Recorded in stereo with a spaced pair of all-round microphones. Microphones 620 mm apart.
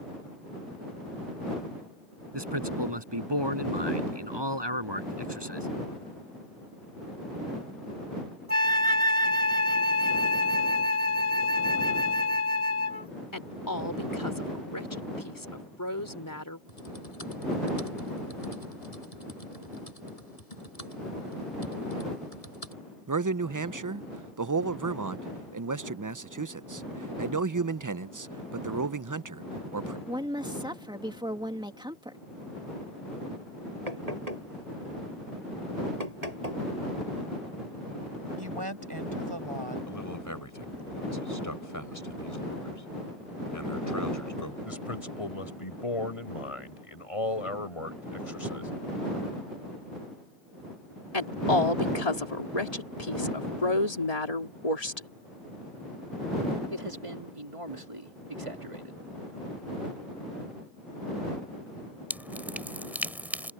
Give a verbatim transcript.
This principle must be borne in mind in all our marked exercises. And all because of a wretched piece of rose madder. Northern New Hampshire, the whole of Vermont, and western Massachusetts had no human tenants but the roving hunter or... One must suffer before one may comfort. He went into the lodge. A little of everything is stuck fast in these loggers, and their trousers go. This principle must be borne in mind in all our marked exercises. And all because of a wretched piece of rose madder worsted. It has been enormously exaggerated.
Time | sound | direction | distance
2.3 | a man speaking | 40° right (ahead or behind) | ?
8.5 | a flute | 15° right (ahead or behind) | ?
13.3 | a woman speaking | 30° left (ahead or behind) | ?
16.7 | typing on a keyboard | 70° left (ahead or behind) | ?
23.1 | a man speaking | 35° right (ahead or behind) | ?
30.1 | a woman speaking | 5° right (ahead or behind) | ?
33.9 | knocking | 85° right | ?
38.4 | a woman speaking | 40° right (ahead or behind) | ?
39.9 | a man speaking | 30° left (ahead or behind) | ?
44.6 | a man speaking | 60° left (ahead or behind) | ?
51.1 | a woman speaking | 75° left (ahead or behind) | ?
56.7 | a man speaking | 55° right (ahead or behind) | ?
62.1 | dripping | 5° right (ahead or behind) | ?